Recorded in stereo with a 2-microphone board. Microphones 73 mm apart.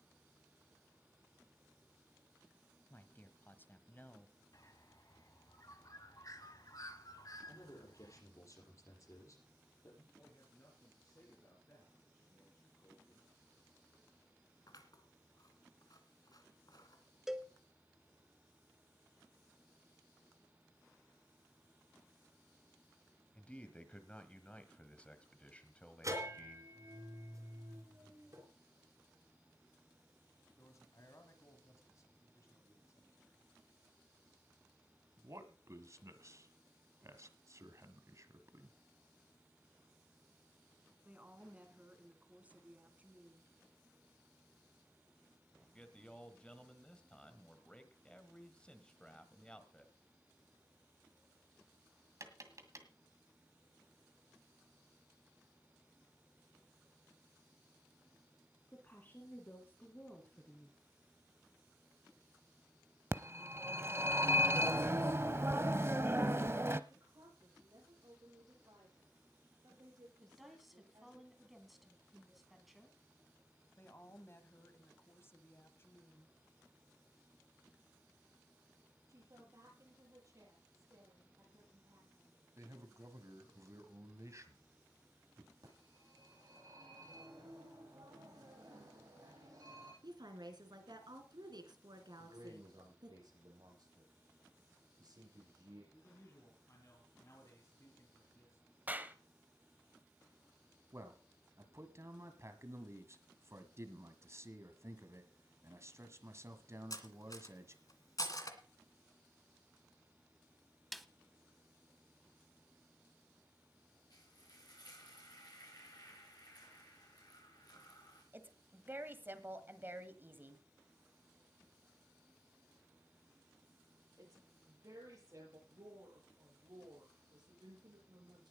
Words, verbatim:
My dear Podsnap, no. Under objectionable circumstances, but I have nothing to say about that. Indeed, they could not unite for this expedition till they had gained... There was an ironical justice in the original. What business? Asked Sir Henry sharply. They all met her in the course of the afternoon. Get the old gentleman this time, or break every cinch strap in the outfit. The passion rebuilds the world for the youth. The dice had fallen against him in this venture. They all met her in the course of the afternoon. She fell back into her chair, staring at her companion. They have a governor of their own nation. You find races like that all through the explored galaxy. Grin was on the face of the monster. He seemed to be... It's unusual, I know. Nowadays, do things like this. Well, I put down my pack in the leaves, for I didn't like to see or think of it, and I stretched myself down at the water's edge. It's very simple and very easy. It's very simple. Roar of roar is the infinite momentum.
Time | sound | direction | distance
2.9 | a man speaking | 25° left (ahead or behind) | 1.3 m
4.5 | a bird | 50° left (ahead or behind) | 0.9 m
7.5 | a man speaking | 45° left (ahead or behind) | 7 m
10.2 | a man speaking | 45° left (ahead or behind) | 4.5 m
14.7 | scissors | 60° left (ahead or behind) | 1.8 m
17.3 | a cowbell | 5° right (ahead or behind) | 1.0 m
23.4 | a man speaking | 15° left (ahead or behind) | 1.4 m
26.0 | a bell | 45° right (ahead or behind) | 3.5 m
30.6 | a man speaking | 45° left (ahead or behind) | 1.9 m
35.2 | a man speaking | 45° right (ahead or behind) | 1.4 m
41.0 | a woman speaking | 20° right (ahead or behind) | 2 m
45.5 | a man speaking | 15° left (ahead or behind) | 1.4 m
52.2 | tapping | 45° right (ahead or behind) | 2 m
58.7 | a woman speaking | 25° left (ahead or behind) | 2.5 m
63.1 | a phone ringing | 35° right (ahead or behind) | 0.6 m
66.9 | a woman speaking | 55° right (ahead or behind) | 9 m
70.2 | a woman speaking | centre (ahead or behind) | 2.5 m
73.8 | a woman speaking | 35° left (ahead or behind) | 1.4 m
79.1 | a woman speaking | 45° right (ahead or behind) | 6.5 m
82.6 | a man speaking | 45° right (ahead or behind) | 1.9 m
85.6 | a phone ringing | 55° right (ahead or behind) | 9 m
90.0 | a woman speaking | 70° right (ahead or behind) | 2.5 m
92.2 | a man speaking | 60° right (ahead or behind) | 7 m
95.9 | a man speaking | 45° left (ahead or behind) | 2.5 m
98.9 | a clap | 25° right (ahead or behind) | 1.0 m
100.9 | a man speaking | 40° right (ahead or behind) | 1.7 m
106.9 | cutlery clinking | 55° left (ahead or behind) | 1.7 m
110.9 | a snare drum | centre (ahead or behind) | 0.5 m
114.1 | frying | 60° left (ahead or behind) | 4.5 m
118.3 | a woman speaking | 30° right (ahead or behind) | 1.1 m
124.2 | a woman speaking | 50° right (ahead or behind) | 7.5 m
125.7 | a woman speaking | 80° right | 6.5 m